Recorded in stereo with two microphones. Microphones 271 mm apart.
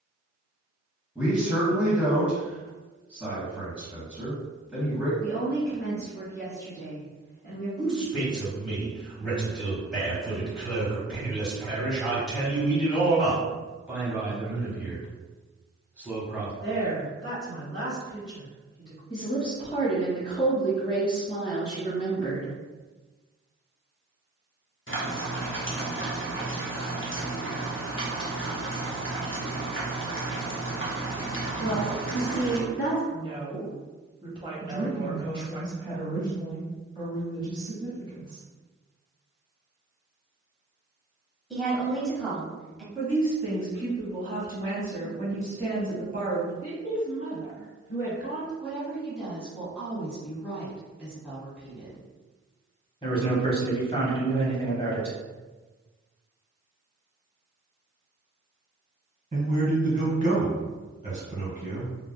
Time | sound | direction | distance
1.1 | a man speaking | 5° right (ahead or behind) | 1.9 m
5.2 | a woman speaking | 35° left (ahead or behind) | 1.2 m
7.8 | a man speaking | centre (ahead or behind) | 1.6 m
13.9 | a man speaking | 5° right (ahead or behind) | 1.3 m
16.6 | a woman speaking | 45° right (ahead or behind) | 2.0 m
19.1 | a woman speaking | 20° left (ahead or behind) | 1.2 m
24.9 | frying | 50° left (ahead or behind) | 1.0 m
31.6 | a woman speaking | 40° left (ahead or behind) | 1.4 m
33.1 | a woman speaking | 20° right (ahead or behind) | 1.0 m
34.6 | a woman speaking | 15° right (ahead or behind) | 1.1 m
41.5 | a woman speaking | centre (ahead or behind) | 1.1 m
43.0 | a woman speaking | 30° right (ahead or behind) | 1.4 m
46.6 | a woman speaking | 55° left (ahead or behind) | 2.0 m
48.6 | a woman speaking | 5° left (ahead or behind) | 1.8 m
53.0 | a man speaking | 20° left (ahead or behind) | 1.0 m
59.3 | a man speaking | 30° right (ahead or behind) | 1.4 m